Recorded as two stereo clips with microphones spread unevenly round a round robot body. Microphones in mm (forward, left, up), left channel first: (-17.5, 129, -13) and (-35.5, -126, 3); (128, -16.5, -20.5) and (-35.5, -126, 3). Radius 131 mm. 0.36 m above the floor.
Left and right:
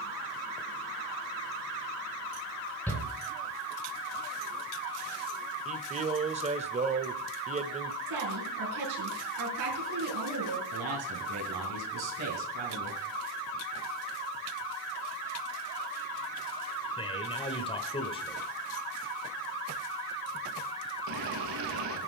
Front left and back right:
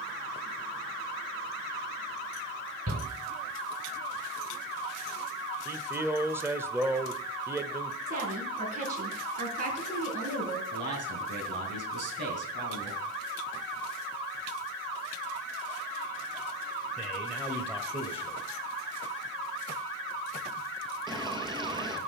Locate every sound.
2.9 s a shout: 170° left, 4 m
5.7 s a man speaking: 65° right, 0.8 m
8.1 s a woman speaking: 105° right, 5 m
10.7 s a man speaking: 115° right, 3 m
17.0 s a man speaking: 120° left, 1.2 m
21.1 s boiling: 80° right, 2.5 m